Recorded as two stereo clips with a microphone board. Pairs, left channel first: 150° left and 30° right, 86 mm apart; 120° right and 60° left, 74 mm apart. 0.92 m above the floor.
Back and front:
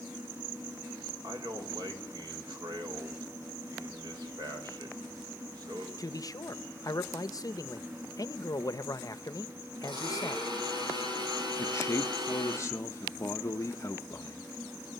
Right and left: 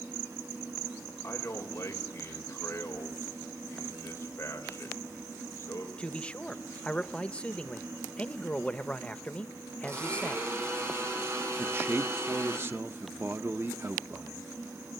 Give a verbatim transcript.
I don't like being trailed, being dispassionate. So to be sure, I replied soothingly. Any girl would have run after me, as you said. It shaped for itself a bodily outline,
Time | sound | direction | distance
1.2 | a man speaking | 65° right | 4.5 m
6.0 | a man speaking | 170° left | 0.9 m
9.8 | a blender | 5° left | 5.5 m
11.6 | a man speaking | 110° left | 1.0 m